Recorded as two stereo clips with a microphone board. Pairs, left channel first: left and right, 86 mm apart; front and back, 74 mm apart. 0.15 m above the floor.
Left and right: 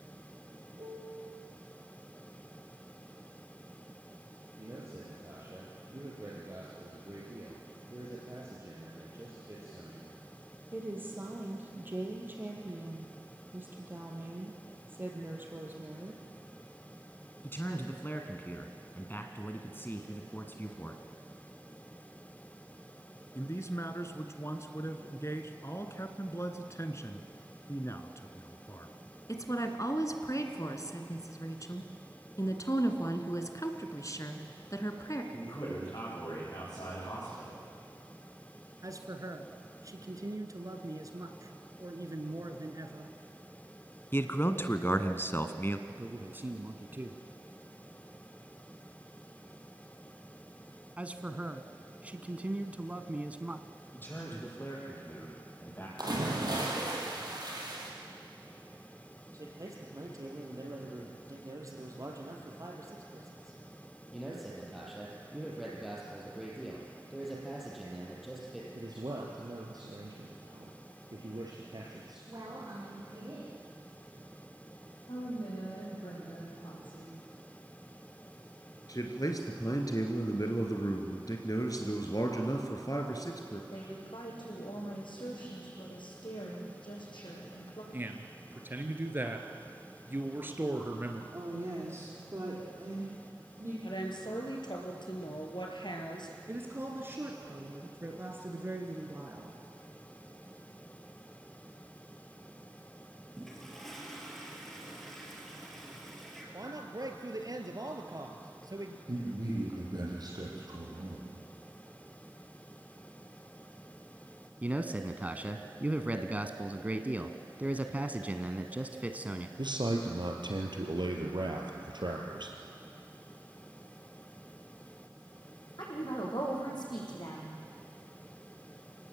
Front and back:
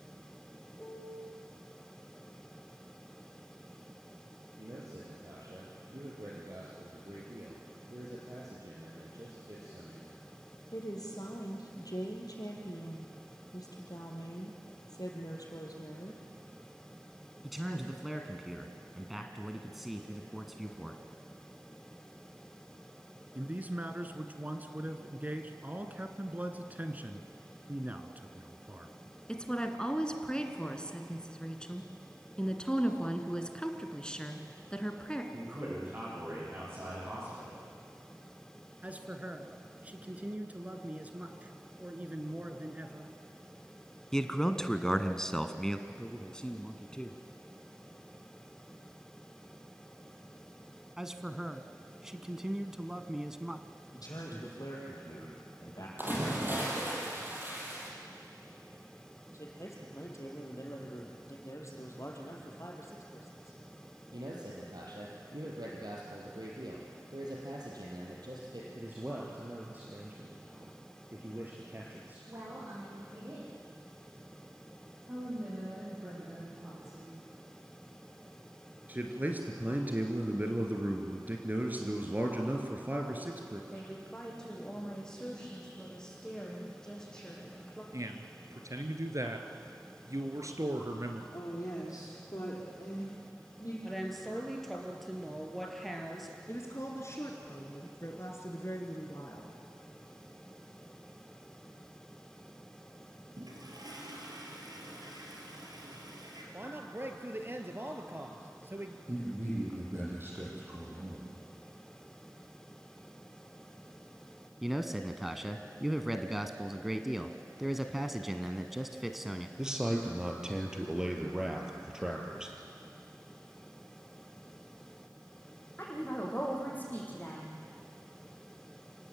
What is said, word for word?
Immensely, Natasha. You have read the Gospels a great deal. There is a passage in there that just fits on you. It is signed J. Champion, Mister Dalmain, said Nurse Rosemary. He turned to the flare computer and back to what he could see through the port's viewport. In these matters which once would have engaged all Captain Blood's attention, he now took no part. It's what I've always prayed for, said Missus Rachel, in the tone of one who is comfortably sure that her prayer couldn't operate outside a hospital. As for her, she continued to love me as much, or even more than ever. He had grown to regard himself merely. David had seen the monkey too. As for her, she continued to love me as much. He turned to the flare computer and back. She had placed the flare table in the middle of the room. He noticed it was large enough for five or six persons. You know, said Natasha, you have read the Gospels a great deal. There is a passage in there that just fits. It is well to know the stranger, if you wish to catch it. Well, um, it is. She had placed the pine table in the middle of the room, and Dick noticed that it was large enough for five or six persons. They replied to all my assertions with a staring gesture. And, pretending to do that, you will restore her memory. Oh, yes, but... Um, but I'm sorely troubled to know what has... It is called a short period, for it lasted a very little while. Why not break through the ends of all the columns? So we can immediately bend the steps toward home. You know, said Natasha, you have read the Gospels a great deal. There is a passage in them that just fits Sonia. This sight did not tend to allay the wrath of the trappers. I believe I will go over and speak to them.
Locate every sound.
0.8 s a piano: 65° right, 5.5 m
4.6 s a man speaking: 145° right, 4.5 m
10.7 s a woman speaking: 25° right, 4 m
17.4 s a man speaking: 95° left, 1.6 m
23.4 s a man speaking: 125° left, 1.6 m
29.3 s a woman speaking: 70° left, 1.9 m
35.3 s a man speaking: 130° left, 10 m
38.8 s a man speaking: 115° right, 1.9 m
44.1 s a man speaking: 75° left, 1.2 m
45.9 s a man speaking: 65° right, 1.4 m
51.0 s a man speaking: 110° right, 1.0 m
53.9 s a man speaking: 25° left, 6.5 m
56.0 s a splash: 120° right, 5 m
59.3 s a man speaking: 45° right, 4.5 m
64.1 s a man speaking: straight behind, 4 m
68.8 s a man speaking: 120° right, 3 m
72.3 s a woman speaking: 130° right, 10 m
75.1 s a woman speaking: 115° left, 6 m
78.9 s a man speaking: 120° left, 2.5 m
83.7 s a woman speaking: 80° left, 7 m
87.9 s a man speaking: 150° right, 2.5 m
91.3 s a woman speaking: 35° right, 6 m
93.8 s a woman speaking: 90° left, 3 m
96.5 s a woman speaking: 35° right, 2 m
103.4 s a toilet flushing: 175° left, 4 m
106.5 s a man speaking: 125° right, 2.5 m
109.1 s a man speaking: 120° right, 7 m
114.6 s a man speaking: 100° right, 1.0 m
119.6 s a man speaking: 100° right, 3.5 m
125.8 s a woman speaking: 65° left, 6.5 m